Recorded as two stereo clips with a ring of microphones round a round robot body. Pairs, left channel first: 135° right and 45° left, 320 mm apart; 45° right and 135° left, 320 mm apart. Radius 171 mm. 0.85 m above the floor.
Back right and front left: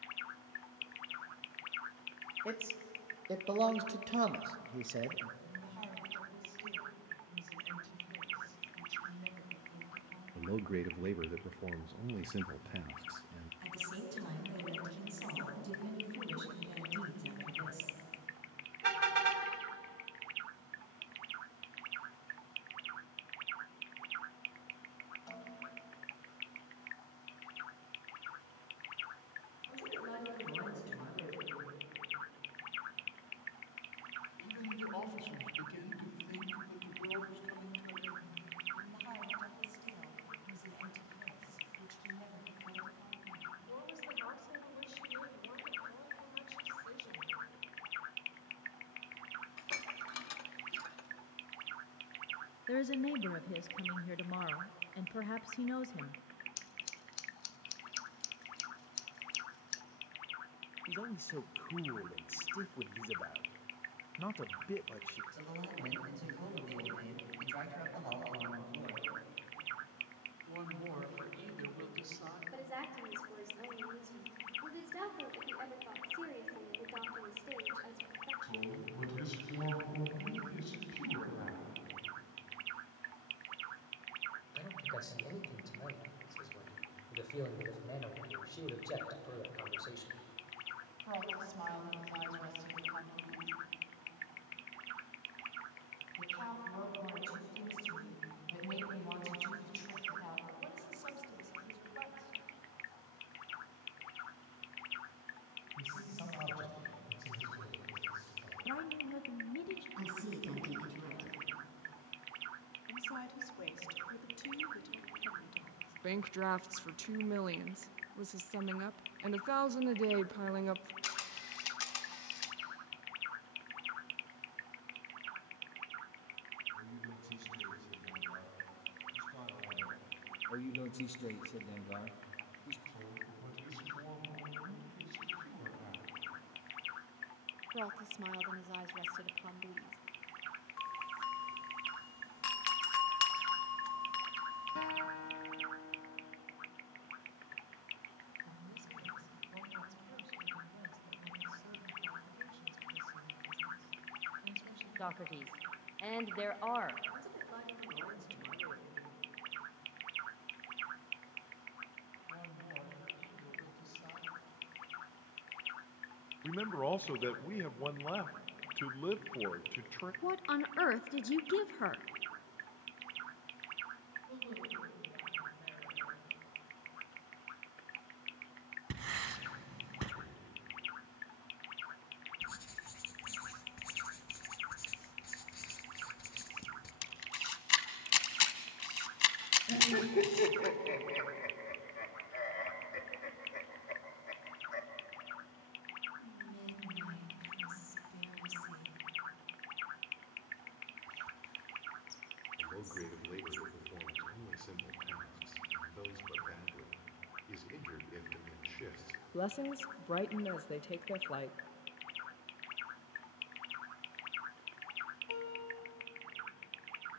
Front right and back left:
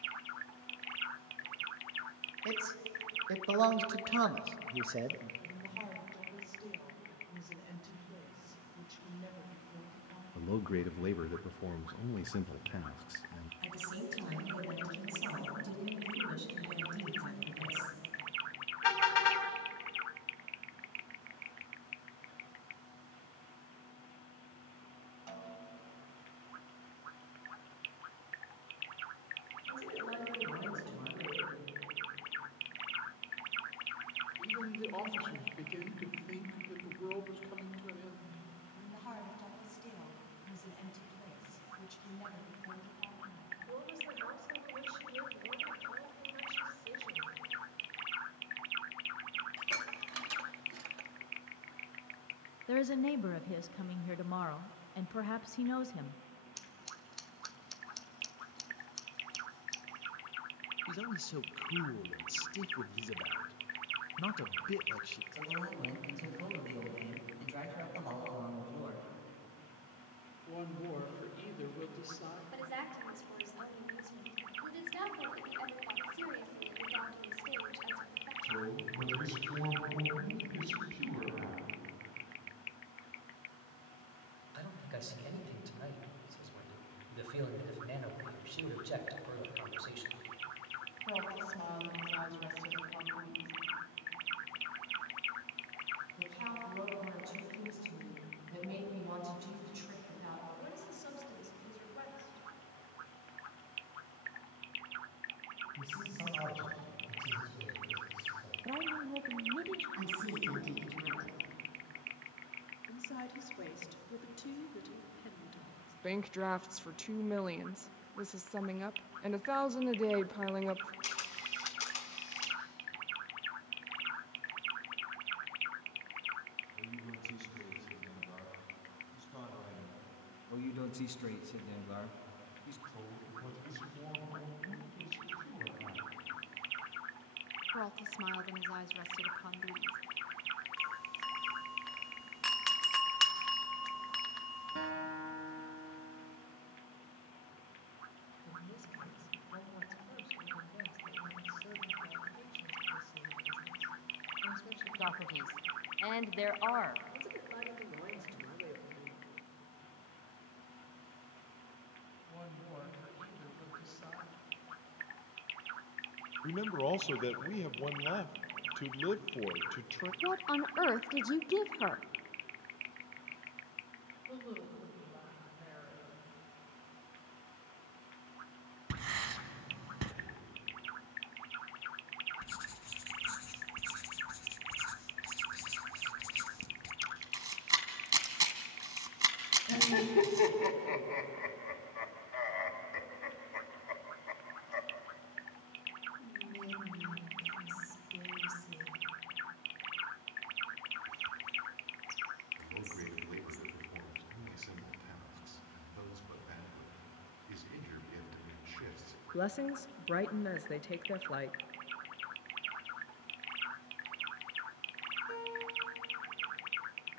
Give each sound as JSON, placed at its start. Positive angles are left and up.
{"t": 2.5, "sound": "a man speaking", "azimuth_deg": 130, "distance_m": 2.0}
{"t": 5.4, "sound": "a woman speaking", "azimuth_deg": 55, "distance_m": 4.0}
{"t": 10.3, "sound": "a man speaking", "azimuth_deg": -10, "distance_m": 0.6}
{"t": 13.6, "sound": "a woman speaking", "azimuth_deg": 90, "distance_m": 6.0}
{"t": 18.8, "sound": "a car horn", "azimuth_deg": -15, "distance_m": 3.0}
{"t": 25.3, "sound": "a snare drum", "azimuth_deg": 145, "distance_m": 3.0}
{"t": 29.7, "sound": "a man speaking", "azimuth_deg": 180, "distance_m": 7.0}
{"t": 34.4, "sound": "a man speaking", "azimuth_deg": -130, "distance_m": 3.0}
{"t": 38.7, "sound": "a woman speaking", "azimuth_deg": 45, "distance_m": 7.0}
{"t": 43.7, "sound": "a woman speaking", "azimuth_deg": -170, "distance_m": 3.0}
{"t": 49.6, "sound": "dishes clattering", "azimuth_deg": -175, "distance_m": 1.0}
{"t": 52.7, "sound": "a woman speaking", "azimuth_deg": -80, "distance_m": 0.6}
{"t": 56.6, "sound": "scissors", "azimuth_deg": -135, "distance_m": 0.6}
{"t": 60.9, "sound": "a man speaking", "azimuth_deg": -55, "distance_m": 0.7}
{"t": 65.3, "sound": "a man speaking", "azimuth_deg": 65, "distance_m": 6.5}
{"t": 70.5, "sound": "a woman speaking", "azimuth_deg": 20, "distance_m": 3.0}
{"t": 72.5, "sound": "a woman speaking", "azimuth_deg": 125, "distance_m": 3.0}
{"t": 78.4, "sound": "a man speaking", "azimuth_deg": 180, "distance_m": 6.0}
{"t": 84.5, "sound": "a man speaking", "azimuth_deg": 145, "distance_m": 3.5}
{"t": 91.1, "sound": "a woman speaking", "azimuth_deg": 25, "distance_m": 6.0}
{"t": 96.2, "sound": "a woman speaking", "azimuth_deg": -165, "distance_m": 7.5}
{"t": 100.5, "sound": "a woman speaking", "azimuth_deg": 15, "distance_m": 5.5}
{"t": 105.8, "sound": "a man speaking", "azimuth_deg": -140, "distance_m": 5.5}
{"t": 108.7, "sound": "a woman speaking", "azimuth_deg": -160, "distance_m": 1.1}
{"t": 110.0, "sound": "a woman speaking", "azimuth_deg": 90, "distance_m": 9.0}
{"t": 112.9, "sound": "a woman speaking", "azimuth_deg": -100, "distance_m": 2.5}
{"t": 116.0, "sound": "a woman speaking", "azimuth_deg": 50, "distance_m": 0.5}
{"t": 121.0, "sound": "a camera shutter", "azimuth_deg": -115, "distance_m": 1.5}
{"t": 126.7, "sound": "a man speaking", "azimuth_deg": 45, "distance_m": 7.0}
{"t": 130.5, "sound": "a man speaking", "azimuth_deg": -65, "distance_m": 1.7}
{"t": 132.9, "sound": "a man speaking", "azimuth_deg": 55, "distance_m": 5.5}
{"t": 137.7, "sound": "a woman speaking", "azimuth_deg": -20, "distance_m": 1.0}
{"t": 140.8, "sound": "a doorbell", "azimuth_deg": -135, "distance_m": 1.5}
{"t": 144.8, "sound": "a guitar", "azimuth_deg": -175, "distance_m": 2.5}
{"t": 148.4, "sound": "a woman speaking", "azimuth_deg": 15, "distance_m": 3.5}
{"t": 155.0, "sound": "a man speaking", "azimuth_deg": -50, "distance_m": 1.0}
{"t": 157.1, "sound": "a man speaking", "azimuth_deg": 75, "distance_m": 3.0}
{"t": 162.3, "sound": "a woman speaking", "azimuth_deg": -135, "distance_m": 5.0}
{"t": 166.4, "sound": "a man speaking", "azimuth_deg": -60, "distance_m": 0.9}
{"t": 170.2, "sound": "a woman speaking", "azimuth_deg": -115, "distance_m": 0.5}
{"t": 174.3, "sound": "a woman speaking", "azimuth_deg": 50, "distance_m": 5.0}
{"t": 178.9, "sound": "writing", "azimuth_deg": 90, "distance_m": 1.4}
{"t": 182.4, "sound": "writing", "azimuth_deg": -75, "distance_m": 1.6}
{"t": 187.0, "sound": "a camera shutter", "azimuth_deg": -150, "distance_m": 1.1}
{"t": 189.7, "sound": "laughter", "azimuth_deg": -75, "distance_m": 2.5}
{"t": 196.2, "sound": "whispering", "azimuth_deg": -145, "distance_m": 2.5}
{"t": 202.6, "sound": "a man speaking", "azimuth_deg": 140, "distance_m": 2.5}
{"t": 209.3, "sound": "a woman speaking", "azimuth_deg": -75, "distance_m": 0.7}
{"t": 215.3, "sound": "a piano", "azimuth_deg": -165, "distance_m": 3.5}